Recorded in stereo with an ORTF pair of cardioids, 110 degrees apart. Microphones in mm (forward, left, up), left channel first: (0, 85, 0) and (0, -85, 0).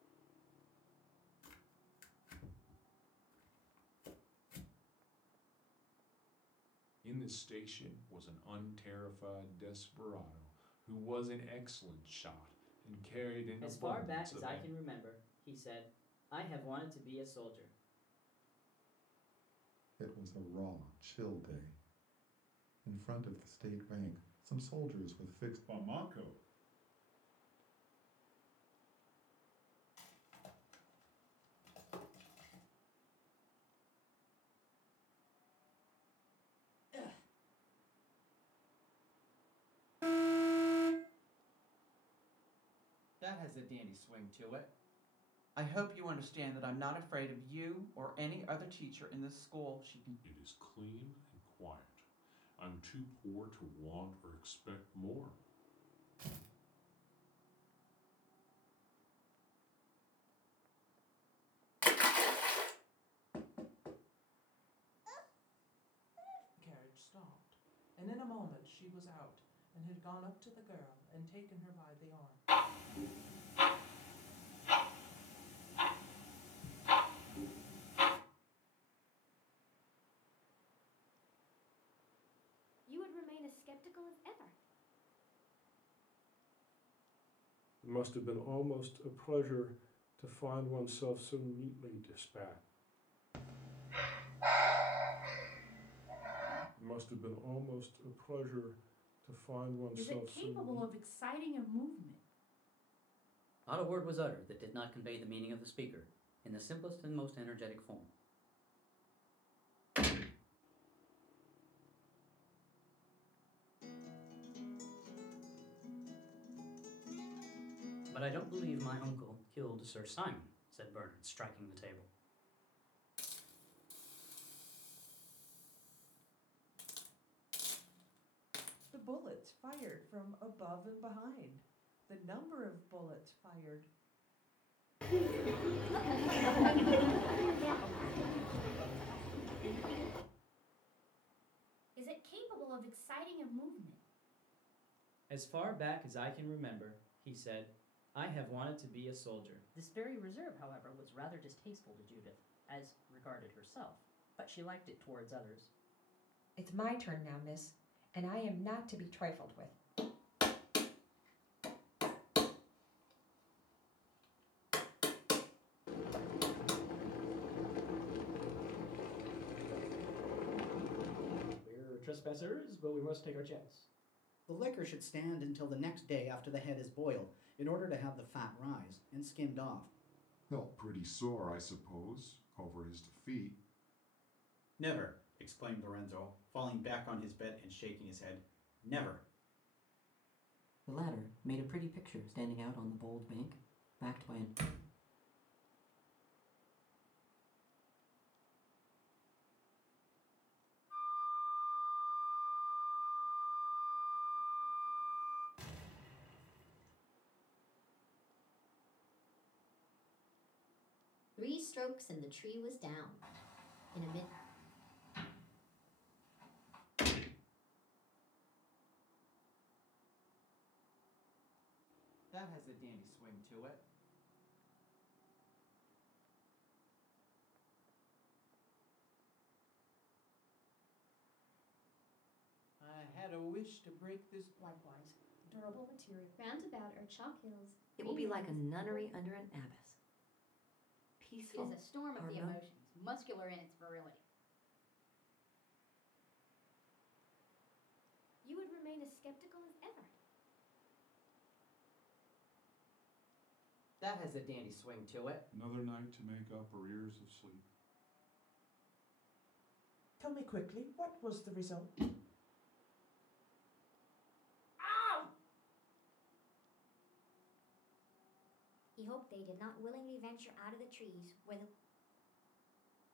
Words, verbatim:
In the station was an unterrified desperado who was an excellent shot and carried an abundance of... As far back as I can remember, he said, I have wanted to be a soldier. It was a raw, chill day. In front of the state bank, some soldiers with fixed... Bamako! That has a dandy swing to it. I hope you understand that I'm not afraid of you or any other teacher in this school. She can... It is clean and quiet. I'm too poor to want or expect more. The carriage stopped, and in a moment she was out and had gone up to the girl and taken her by the arm. You would remain as skeptical as ever. It must have been almost a pleasure to find oneself so neatly dispatched. It must have been almost a pleasure to find oneself so... Is it capable so of exciting a movement? Not a word was uttered that did not convey the meaning of the speaker in the simplest and most energetic form. But I don't believe my uncle killed Sir Simon, said Bernard, striking the table. The bullets fired from above and behind. The number of bullets fired. Is it capable of exciting a movement? As far back as I can remember, he said, I have wanted to be a soldier. This very reserve, however, was rather distasteful to Judith, as regarded herself, but she liked it towards others. It's my turn now, miss, and I am not to be trifled with. We're trespassers, but we must take our chance. The liquor should stand until the next day after the head is boiled, in order to have the fat rise and skimmed off. Felt pretty sore, I suppose, over his defeat. Never, exclaimed Lorenzo, falling back on his bed and shaking his head. Never. The latter made a pretty picture standing out on the bold bank, backed by an... Three strokes and the tree was down. In a mid... That has a dandy swing to it. I had a wish to break this. Likewise. Durable material. Roundabout are chalk hills. It will be like a nunnery under an abbess. Peaceful. It is a storm of the emotions, muscular in its virility. You would remain as skeptical as ever. That has a dandy swing to it. Another night to make up arrears of sleep. Tell me quickly, what was the result? Ow! He hoped they did not willingly venture out of the trees where the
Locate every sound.
1.4 s tearing paper: 55° left, 0.6 m
7.0 s a man speaking: straight ahead, 0.7 m
13.6 s a man speaking: 20° left, 0.6 m
20.0 s a man speaking: 65° right, 0.6 m
25.7 s a man speaking: 50° right, 0.6 m
30.0 s a rattle: 45° left, 0.7 m
36.9 s a gasp: 50° left, 0.7 m
40.0 s an alarm: 15° right, 0.7 m
43.2 s a woman speaking: 50° right, 0.6 m
45.6 s a woman speaking: 25° right, 0.6 m
50.2 s a man speaking: 30° left, 0.8 m
56.2 s tearing paper: 60° right, 0.6 m
61.8 s a splash: 10° left, 0.9 m
63.3 s knocking: 10° left, 0.9 m
65.1 s a child speaking: 5° right, 0.7 m
66.6 s a woman speaking: 20° left, 0.9 m
72.5 s ticking: 40° left, 0.7 m
82.9 s a woman speaking: 10° left, 0.6 m
87.8 s a man speaking: 15° left, 0.6 m
93.3 s breathing: 10° right, 0.6 m
96.8 s a man speaking: 15° right, 0.6 m
100.0 s a woman speaking: 70° left, 0.7 m
103.7 s a man speaking: 10° right, 0.6 m
110.0 s a gunshot: 10° right, 0.6 m
113.8 s a guitar: 55° left, 0.6 m
118.1 s a man speaking: straight ahead, 0.7 m
123.2 s a hiss: 20° left, 0.8 m
128.9 s a woman speaking: 20° right, 0.6 m
135.0 s laughter: 5° left, 0.5 m
142.0 s a woman speaking: 65° right, 0.6 m
145.3 s a man speaking: 55° right, 0.5 m
149.8 s a woman speaking: 15° left, 0.8 m
156.6 s a woman speaking: 20° left, 0.8 m
160.0 s hammering: 25° left, 0.8 m
165.9 s boiling: 55° left, 0.5 m
171.7 s a man speaking: 25° left, 0.8 m
174.5 s a man speaking: 50° left, 0.6 m
180.5 s a man speaking: 15° left, 0.9 m
184.8 s a man speaking: 40° left, 0.6 m
190.9 s a man speaking: 10° left, 0.9 m
194.6 s a door slam: 45° right, 0.6 m
200.9 s a flute: 10° left, 0.7 m
205.6 s an explosion: 5° right, 0.7 m
211.4 s a woman speaking: 30° left, 0.8 m
213.2 s a sliding door: 15° left, 0.9 m
217.0 s a gunshot: 40° left, 0.6 m
222.3 s a woman speaking: 15° left, 0.9 m
232.8 s a woman speaking: 55° left, 0.7 m
234.6 s a woman speaking: 45° left, 0.7 m
236.4 s a woman speaking: 45° left, 0.6 m
238.0 s a woman speaking: 5° left, 0.5 m
241.5 s a woman speaking: 25° left, 0.6 m
248.4 s a woman speaking: 60° left, 0.6 m
254.0 s a woman speaking: 20° left, 0.6 m
255.5 s a man speaking: 35° right, 0.6 m
260.2 s a woman speaking: 15° left, 0.8 m
262.0 s a whoosh: 10° right, 0.7 m
264.8 s a shout: 15° left, 0.7 m
269.0 s a woman speaking: 50° left, 0.6 m